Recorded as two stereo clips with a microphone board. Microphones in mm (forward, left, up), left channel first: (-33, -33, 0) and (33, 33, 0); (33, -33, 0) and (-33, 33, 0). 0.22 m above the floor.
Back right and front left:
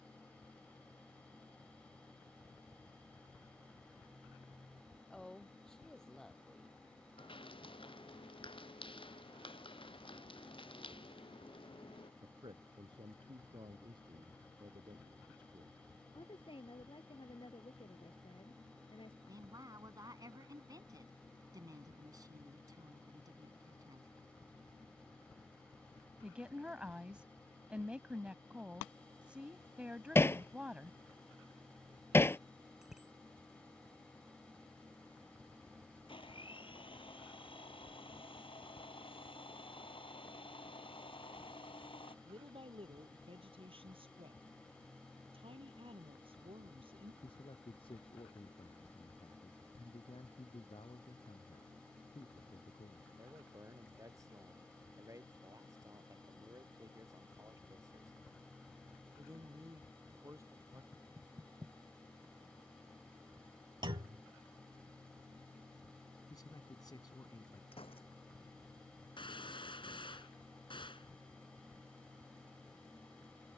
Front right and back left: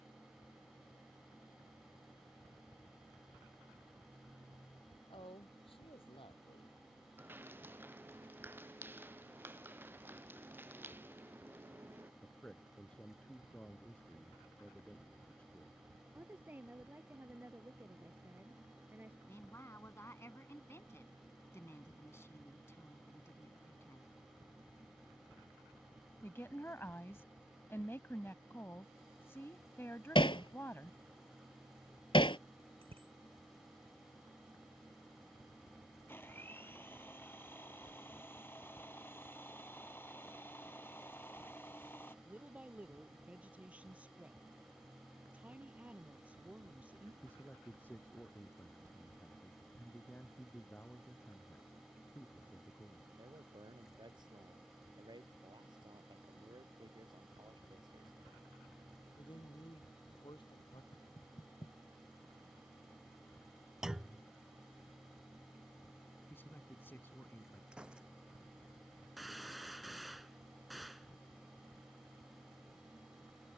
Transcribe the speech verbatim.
Oh, she is lovely. A trip from some two-song interlude to President Castro. All the same, I would like to have another look at it, I said. And I... And why was I ever invented? Demanded Miss Shirley, turned indignant protest. They get in her eyes and make her neck cold. See, they are dripping with water. Little by little, vegetation spread. Tiny animals, worms, and... He selected six orphan plants from the package and began to devour the contents, toothless as a corn. They were burning red slime that raised blasted off like the mirrored figures on college posters. They then moved first on... He selected six working plants.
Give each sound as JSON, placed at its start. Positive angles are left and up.
{"t": 5.1, "sound": "a woman speaking", "azimuth_deg": -50}
{"t": 7.2, "sound": "dripping", "azimuth_deg": -160}
{"t": 12.2, "sound": "a man speaking", "azimuth_deg": 30}
{"t": 16.1, "sound": "a woman speaking", "azimuth_deg": -155}
{"t": 19.3, "sound": "a woman speaking", "azimuth_deg": 10}
{"t": 26.2, "sound": "a woman speaking", "azimuth_deg": -20}
{"t": 30.1, "sound": "hammering", "azimuth_deg": -70}
{"t": 32.8, "sound": "a bicycle bell", "azimuth_deg": 130}
{"t": 36.1, "sound": "a blender", "azimuth_deg": -110}
{"t": 42.2, "sound": "a woman speaking", "azimuth_deg": 60}
{"t": 47.2, "sound": "a man speaking", "azimuth_deg": -115}
{"t": 53.2, "sound": "a man speaking", "azimuth_deg": 100}
{"t": 59.2, "sound": "a man speaking", "azimuth_deg": -15}
{"t": 60.9, "sound": "knocking", "azimuth_deg": -40}
{"t": 63.8, "sound": "a clunk", "azimuth_deg": 50}
{"t": 66.3, "sound": "a man speaking", "azimuth_deg": -110}
{"t": 67.7, "sound": "a gunshot", "azimuth_deg": -145}
{"t": 69.2, "sound": "a gunshot", "azimuth_deg": -135}